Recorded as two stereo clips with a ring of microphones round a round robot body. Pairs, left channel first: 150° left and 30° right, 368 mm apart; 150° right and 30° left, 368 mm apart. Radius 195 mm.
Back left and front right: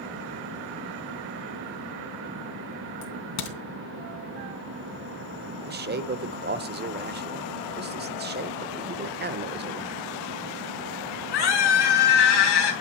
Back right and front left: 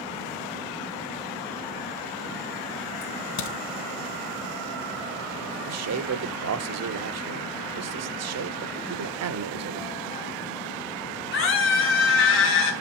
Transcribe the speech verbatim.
The shape of the cross is irrational. This is the shape of the evil animals.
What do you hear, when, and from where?
3.0 s a crack: 160° right, 3.5 m
5.7 s a man speaking: 20° left, 1.0 m
11.3 s a scream: 155° left, 3 m